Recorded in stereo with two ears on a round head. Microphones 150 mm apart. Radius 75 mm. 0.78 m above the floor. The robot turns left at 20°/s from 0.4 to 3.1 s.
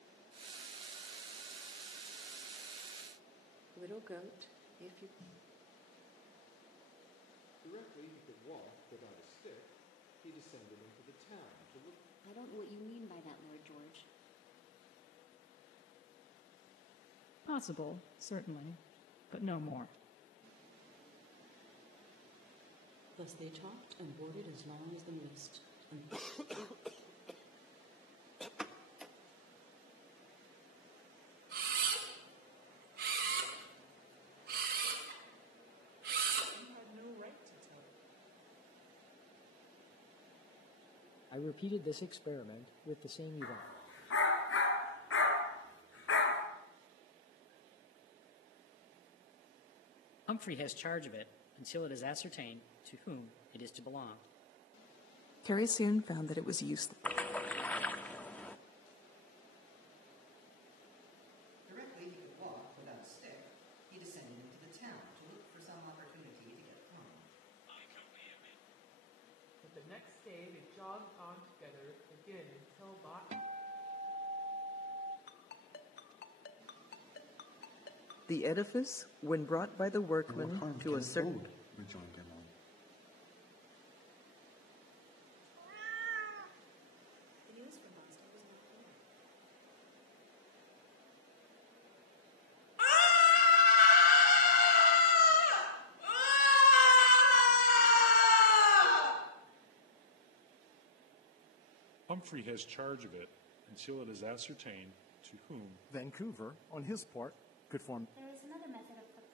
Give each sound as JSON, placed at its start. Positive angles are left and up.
{"t": 3.8, "sound": "a woman speaking", "side_deg": -10, "distance_m": 1.7}
{"t": 5.2, "sound": "a snare drum", "side_deg": -10, "distance_m": 8.5}
{"t": 7.6, "sound": "a man speaking", "side_deg": 40, "distance_m": 2.5}
{"t": 12.2, "sound": "a woman speaking", "side_deg": 40, "distance_m": 1.9}
{"t": 17.4, "sound": "a woman speaking", "side_deg": 40, "distance_m": 0.5}
{"t": 23.2, "sound": "a woman speaking", "side_deg": -40, "distance_m": 2.5}
{"t": 26.1, "sound": "a cough", "side_deg": 5, "distance_m": 0.9}
{"t": 28.6, "sound": "a pop", "side_deg": -5, "distance_m": 1.3}
{"t": 31.5, "sound": "a camera shutter", "side_deg": -60, "distance_m": 5.5}
{"t": 36.5, "sound": "a woman speaking", "side_deg": -45, "distance_m": 3.0}
{"t": 41.3, "sound": "a man speaking", "side_deg": 25, "distance_m": 0.6}
{"t": 43.4, "sound": "a dog barking", "side_deg": 85, "distance_m": 4.0}
{"t": 50.3, "sound": "a man speaking", "side_deg": 50, "distance_m": 0.8}
{"t": 55.5, "sound": "a woman speaking", "side_deg": 25, "distance_m": 0.5}
{"t": 57.0, "sound": "a splash", "side_deg": 10, "distance_m": 0.9}
{"t": 61.7, "sound": "a man speaking", "side_deg": -50, "distance_m": 6.5}
{"t": 67.7, "sound": "whispering", "side_deg": 40, "distance_m": 1.5}
{"t": 69.6, "sound": "a woman speaking", "side_deg": 5, "distance_m": 3.0}
{"t": 73.3, "sound": "a guitar", "side_deg": -40, "distance_m": 0.8}
{"t": 75.3, "sound": "a ringtone", "side_deg": 65, "distance_m": 2.5}
{"t": 78.3, "sound": "a woman speaking", "side_deg": 15, "distance_m": 0.6}
{"t": 80.3, "sound": "a man speaking", "side_deg": 25, "distance_m": 2.0}
{"t": 85.6, "sound": "a cat meowing", "side_deg": -65, "distance_m": 1.0}
{"t": 87.5, "sound": "a woman speaking", "side_deg": -35, "distance_m": 3.0}
{"t": 92.8, "sound": "a scream", "side_deg": 55, "distance_m": 3.5}
{"t": 102.1, "sound": "a man speaking", "side_deg": -40, "distance_m": 0.9}
{"t": 105.9, "sound": "a man speaking", "side_deg": 15, "distance_m": 0.5}
{"t": 108.2, "sound": "a woman speaking", "side_deg": -15, "distance_m": 4.5}